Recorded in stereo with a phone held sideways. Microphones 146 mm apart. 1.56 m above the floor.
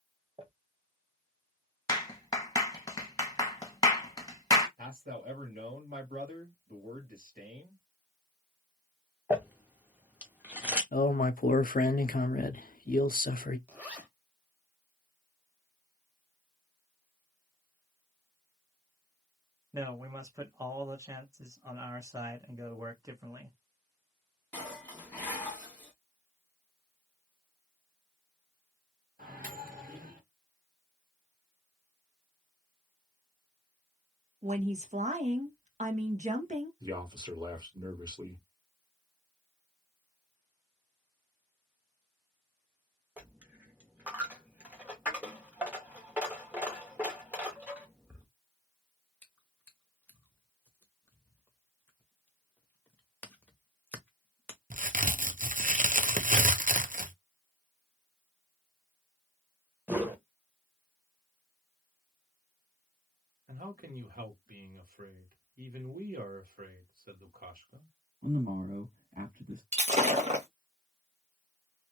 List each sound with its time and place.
0.4 s crumpling: 40° right (ahead or behind), 0.7 m
1.9 s a clap: 25° left (ahead or behind), 1.0 m
4.8 s a man speaking: 85° right, 1.5 m
9.3 s crumpling: 10° right (ahead or behind), 0.9 m
10.9 s a man speaking: 70° left (ahead or behind), 0.5 m
13.7 s a zipper: 10° right (ahead or behind), 1.1 m
19.7 s a man speaking: 20° right (ahead or behind), 0.7 m
24.5 s dishes clattering: 10° left (ahead or behind), 1.2 m
29.2 s a microwave: 70° right (ahead or behind), 1.7 m
34.4 s a woman speaking: 55° right (ahead or behind), 1.1 m
36.8 s a man speaking: 30° right (ahead or behind), 1.2 m
43.2 s a dropped coin: 10° right (ahead or behind), 0.9 m
49.2 s chewing: 10° left (ahead or behind), 0.8 m
54.7 s a crack: 60° right (ahead or behind), 0.6 m
59.9 s a whoosh: 10° right (ahead or behind), 0.7 m
63.5 s a man speaking: 85° right, 1.2 m
68.2 s a man speaking: 70° right (ahead or behind), 1.9 m
69.7 s breaking glass: 50° right (ahead or behind), 1.0 m